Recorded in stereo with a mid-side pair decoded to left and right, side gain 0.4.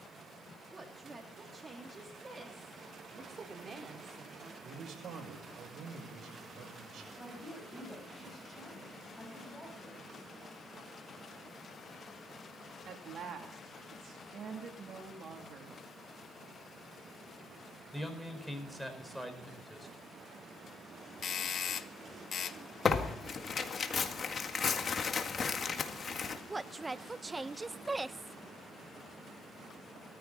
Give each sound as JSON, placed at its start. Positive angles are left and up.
{"t": 0.7, "sound": "a woman speaking", "azimuth_deg": -25, "distance_m": 3.0}
{"t": 3.1, "sound": "a woman speaking", "azimuth_deg": -40, "distance_m": 4.0}
{"t": 4.6, "sound": "a man speaking", "azimuth_deg": -60, "distance_m": 7.0}
{"t": 7.1, "sound": "a woman speaking", "azimuth_deg": 15, "distance_m": 9.0}
{"t": 12.8, "sound": "a woman speaking", "azimuth_deg": -60, "distance_m": 3.0}
{"t": 17.9, "sound": "a man speaking", "azimuth_deg": 0, "distance_m": 5.0}
{"t": 21.2, "sound": "a doorbell", "azimuth_deg": 65, "distance_m": 0.8}
{"t": 22.9, "sound": "tearing paper", "azimuth_deg": 50, "distance_m": 1.8}
{"t": 26.5, "sound": "a woman speaking", "azimuth_deg": -20, "distance_m": 0.7}